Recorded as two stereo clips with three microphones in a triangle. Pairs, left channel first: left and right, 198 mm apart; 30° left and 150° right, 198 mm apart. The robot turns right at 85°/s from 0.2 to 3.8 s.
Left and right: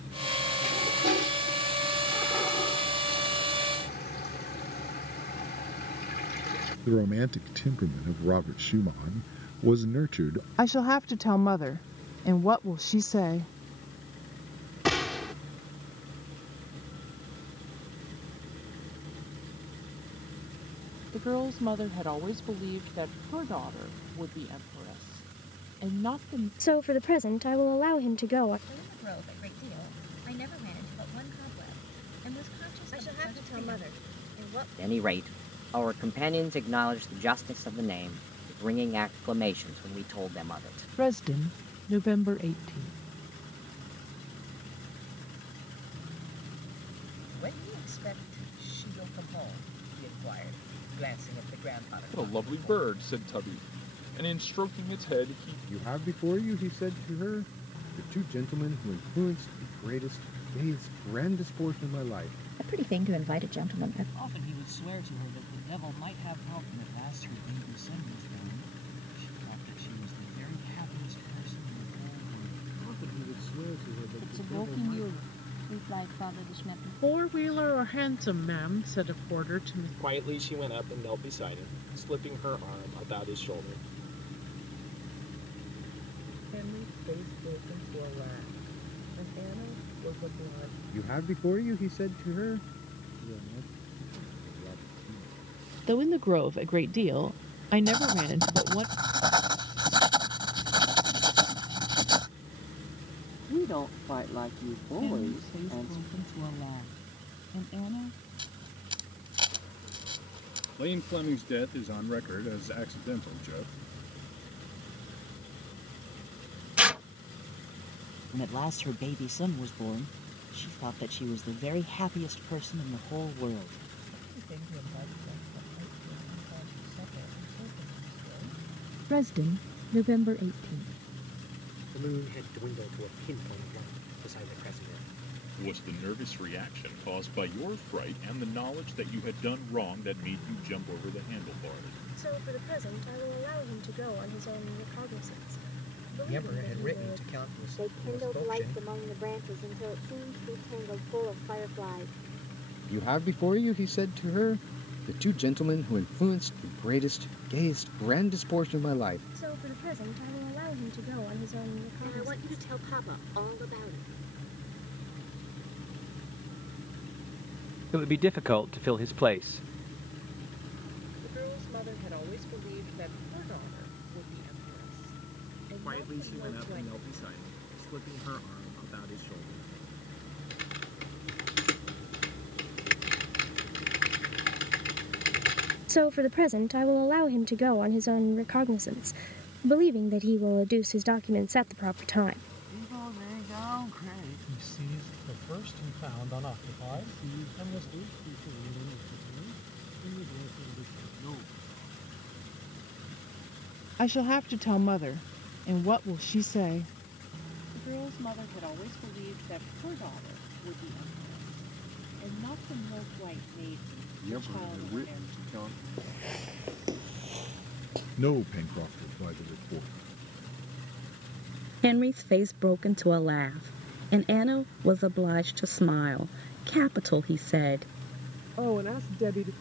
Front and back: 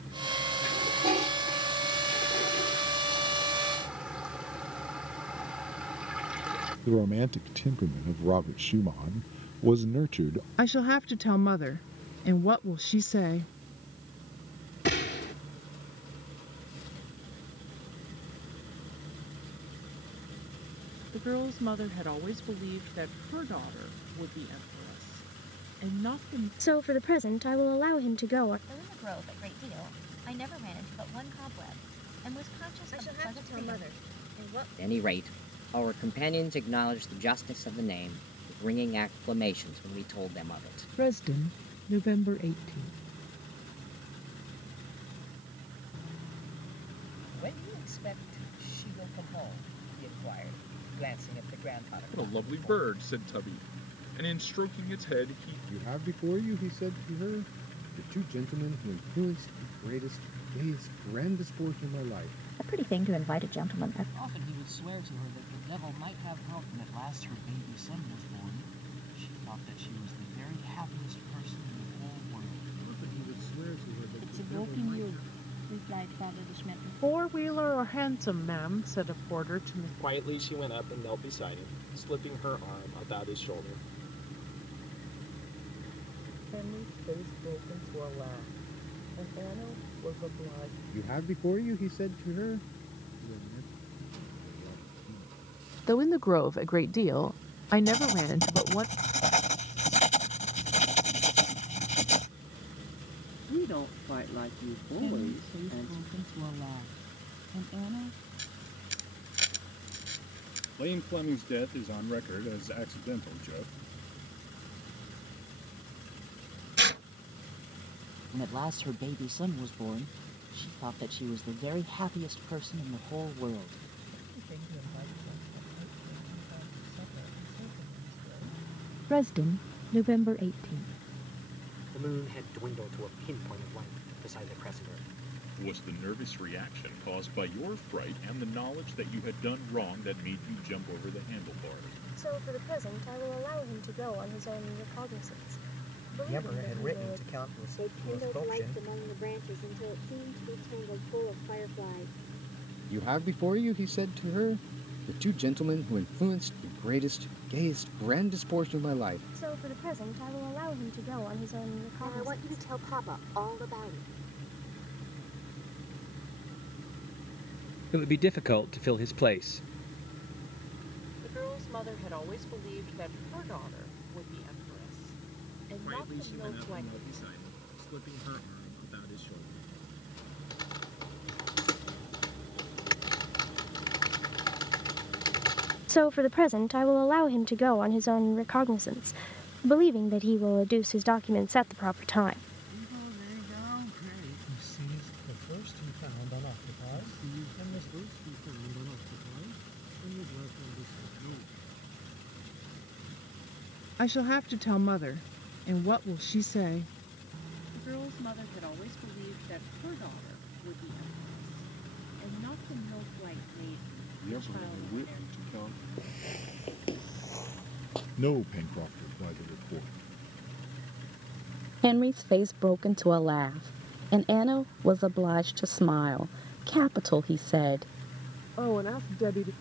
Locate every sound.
0.6 s a toilet flushing: 145° right; by 6.8 s 125° left
6.9 s a man speaking: 95° right
10.6 s a woman speaking: 20° left
14.8 s a gunshot: straight ahead
21.1 s a woman speaking: 155° right
26.6 s a woman speaking: 50° left
28.7 s a woman speaking: 120° left
32.9 s a woman speaking: 120° right
34.8 s a man speaking: 10° right
41.0 s a woman speaking: 5° left
47.3 s a man speaking: 70° left
52.1 s a man speaking: 25° left
55.7 s a man speaking: 170° left
62.6 s a woman speaking: 50° right
64.1 s a man speaking: 145° left
66.7 s a man speaking: 125° left
72.8 s a man speaking: 30° left
74.2 s a woman speaking: 155° left
77.0 s a woman speaking: 105° left
80.0 s a man speaking: 30° right
86.5 s a woman speaking: 80° right
90.9 s a man speaking: 65° left
93.2 s a man speaking: 20° left
95.9 s a woman speaking: 45° right
97.9 s writing: 25° right
103.5 s a woman speaking: 25° left
105.0 s a woman speaking: 150° left
108.4 s a camera shutter: 155° right
110.8 s a man speaking: 65° left
116.8 s tearing paper: 175° right
118.3 s a man speaking: 145° left
124.1 s a woman speaking: 130° right
129.1 s a woman speaking: 65° right
131.9 s a man speaking: 120° left
135.6 s a man speaking: 55° left
142.2 s a woman speaking: 105° left
146.2 s a man speaking: 105° left
147.8 s a woman speaking: 15° right
152.9 s a man speaking: 150° left
159.3 s a woman speaking: 70° right
162.0 s a woman speaking: 80° right
167.9 s a man speaking: 10° right
171.2 s a woman speaking: 60° right
175.8 s a man speaking: 15° left
180.5 s typing on a keyboard: 95° left
185.9 s a woman speaking: 55° right
192.7 s singing: 170° right
194.5 s a man speaking: 5° left
196.9 s a man speaking: 140° left
201.2 s a man speaking: 25° left
204.0 s a woman speaking: 45° left
207.7 s a woman speaking: 45° left
214.2 s a man speaking: 25° right
216.0 s footsteps: 25° left; by 218.1 s 55° right
218.2 s a man speaking: 70° left
221.8 s a woman speaking: 80° right
228.6 s a woman speaking: 40° right